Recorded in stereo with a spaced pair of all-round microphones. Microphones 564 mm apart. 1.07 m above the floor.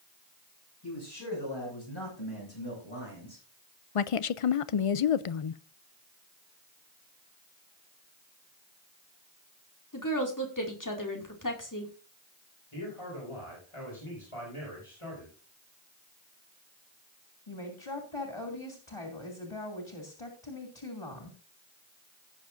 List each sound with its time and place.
0.8 s a man speaking: 45° left (ahead or behind), 6.5 m; by 3.4 s 75° left (ahead or behind), 6.5 m
4.0 s a woman speaking: 65° left (ahead or behind), 0.6 m
9.9 s a woman speaking: 35° left (ahead or behind), 2.5 m
12.7 s a man speaking: 70° left (ahead or behind), 6 m
17.5 s a woman speaking: 65° left (ahead or behind), 2.5 m